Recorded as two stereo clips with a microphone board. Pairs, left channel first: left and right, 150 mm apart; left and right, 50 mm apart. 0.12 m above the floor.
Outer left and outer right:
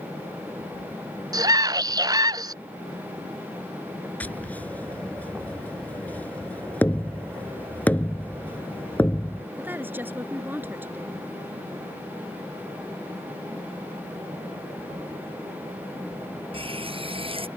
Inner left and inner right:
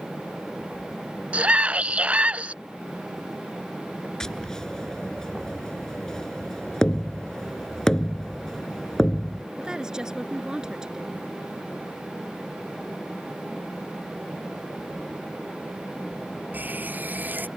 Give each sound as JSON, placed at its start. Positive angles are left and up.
{"t": 1.3, "sound": "a scream", "side_deg": -30}
{"t": 4.2, "sound": "tapping", "side_deg": 10}
{"t": 9.6, "sound": "a woman speaking", "side_deg": -15}
{"t": 16.5, "sound": "a running tap", "side_deg": -40}